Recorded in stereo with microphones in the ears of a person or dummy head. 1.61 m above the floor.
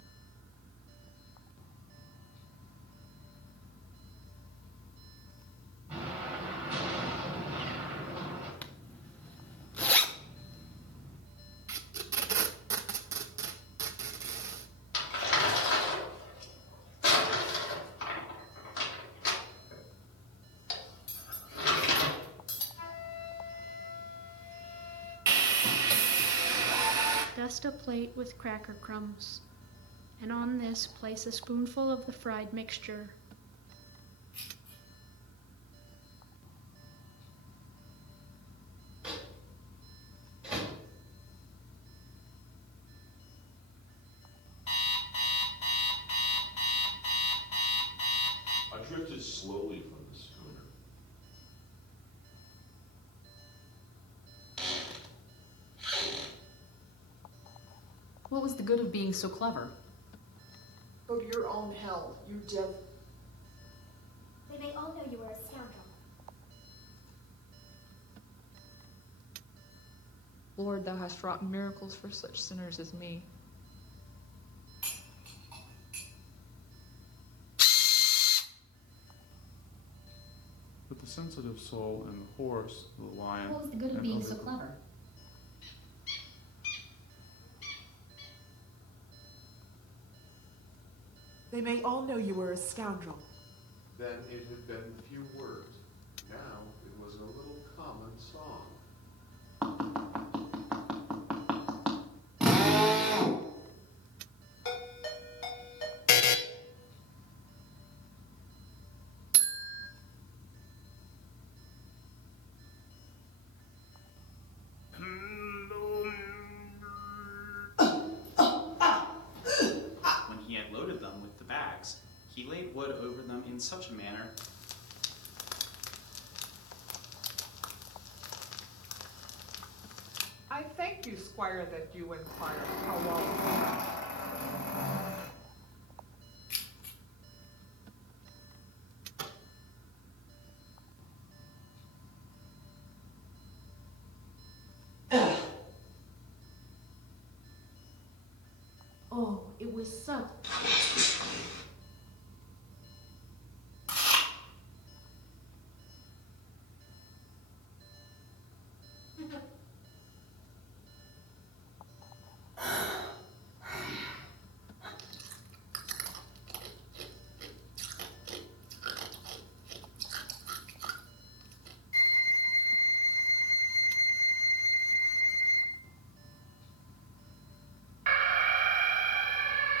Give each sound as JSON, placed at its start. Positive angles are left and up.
{"t": 5.9, "sound": "an explosion", "side_deg": -10, "distance_m": 3.0}
{"t": 8.6, "sound": "a zipper", "side_deg": 10, "distance_m": 0.7}
{"t": 11.7, "sound": "tape being pulled", "side_deg": -15, "distance_m": 0.7}
{"t": 14.9, "sound": "crumpling", "side_deg": 75, "distance_m": 4.5}
{"t": 21.1, "sound": "cutlery clinking", "side_deg": 75, "distance_m": 3.0}
{"t": 22.8, "sound": "a flute", "side_deg": 40, "distance_m": 3.5}
{"t": 25.3, "sound": "sawing", "side_deg": -20, "distance_m": 1.0}
{"t": 27.4, "sound": "a woman speaking", "side_deg": -60, "distance_m": 0.7}
{"t": 34.3, "sound": "keys jangling", "side_deg": 25, "distance_m": 3.5}
{"t": 39.0, "sound": "a microwave", "side_deg": -10, "distance_m": 3.5}
{"t": 44.7, "sound": "an alarm clock", "side_deg": 30, "distance_m": 2.5}
{"t": 48.7, "sound": "a man speaking", "side_deg": 5, "distance_m": 5.0}
{"t": 54.6, "sound": "a squeak", "side_deg": 5, "distance_m": 4.5}
{"t": 58.3, "sound": "a woman speaking", "side_deg": 65, "distance_m": 0.9}
{"t": 61.1, "sound": "a woman speaking", "side_deg": -25, "distance_m": 1.8}
{"t": 64.5, "sound": "a woman speaking", "side_deg": 35, "distance_m": 1.9}
{"t": 70.6, "sound": "a woman speaking", "side_deg": 20, "distance_m": 0.6}
{"t": 74.8, "sound": "cutlery clinking", "side_deg": -15, "distance_m": 4.0}
{"t": 77.6, "sound": "a drill", "side_deg": 55, "distance_m": 0.6}
{"t": 80.9, "sound": "a man speaking", "side_deg": 40, "distance_m": 0.5}
{"t": 83.5, "sound": "a woman speaking", "side_deg": -45, "distance_m": 1.5}
{"t": 85.6, "sound": "a bird", "side_deg": 75, "distance_m": 3.0}
{"t": 91.5, "sound": "a woman speaking", "side_deg": -10, "distance_m": 0.7}
{"t": 93.9, "sound": "a man speaking", "side_deg": 55, "distance_m": 4.0}
{"t": 99.6, "sound": "tapping", "side_deg": -10, "distance_m": 0.8}
{"t": 102.4, "sound": "a drill", "side_deg": -5, "distance_m": 2.0}
{"t": 104.7, "sound": "a ringtone", "side_deg": 70, "distance_m": 3.0}
{"t": 106.1, "sound": "a buzzer", "side_deg": 50, "distance_m": 0.7}
{"t": 109.3, "sound": "a buzzer", "side_deg": -35, "distance_m": 1.3}
{"t": 114.9, "sound": "singing", "side_deg": 50, "distance_m": 0.7}
{"t": 117.8, "sound": "a shout", "side_deg": 45, "distance_m": 2.5}
{"t": 120.3, "sound": "a man speaking", "side_deg": 75, "distance_m": 1.8}
{"t": 124.4, "sound": "frying", "side_deg": 75, "distance_m": 0.8}
{"t": 130.5, "sound": "a woman speaking", "side_deg": -10, "distance_m": 1.2}
{"t": 132.3, "sound": "a zipper", "side_deg": 70, "distance_m": 4.0}
{"t": 136.5, "sound": "keys jangling", "side_deg": 60, "distance_m": 1.3}
{"t": 139.2, "sound": "a microwave", "side_deg": -65, "distance_m": 1.0}
{"t": 145.1, "sound": "a gasp", "side_deg": -15, "distance_m": 3.5}
{"t": 149.1, "sound": "a woman speaking", "side_deg": -10, "distance_m": 1.5}
{"t": 150.4, "sound": "a sneeze", "side_deg": 60, "distance_m": 3.0}
{"t": 153.9, "sound": "chewing", "side_deg": 20, "distance_m": 1.3}
{"t": 159.2, "sound": "a giggle", "side_deg": 65, "distance_m": 3.0}
{"t": 162.6, "sound": "a gasp", "side_deg": 0, "distance_m": 3.5}
{"t": 165.0, "sound": "chewing", "side_deg": -50, "distance_m": 1.2}
{"t": 171.9, "sound": "a flute", "side_deg": 25, "distance_m": 0.6}
{"t": 178.1, "sound": "an alarm", "side_deg": -45, "distance_m": 0.7}